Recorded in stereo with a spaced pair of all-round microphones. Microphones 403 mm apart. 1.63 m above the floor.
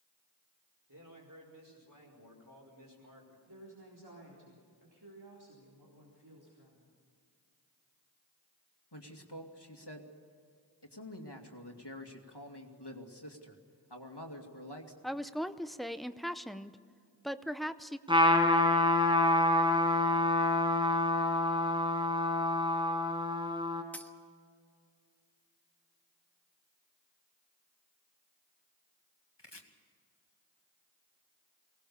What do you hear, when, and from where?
0.9 s a man speaking: 50° right (ahead or behind), 5.5 m
3.5 s a woman speaking: 70° right (ahead or behind), 4 m
8.9 s a man speaking: 75° left (ahead or behind), 2.5 m
15.0 s a woman speaking: centre (ahead or behind), 0.7 m
18.1 s a trumpet: 10° right (ahead or behind), 2.5 m
23.9 s a dropped coin: 5° left (ahead or behind), 1.1 m
29.4 s chopping: 90° left, 1.9 m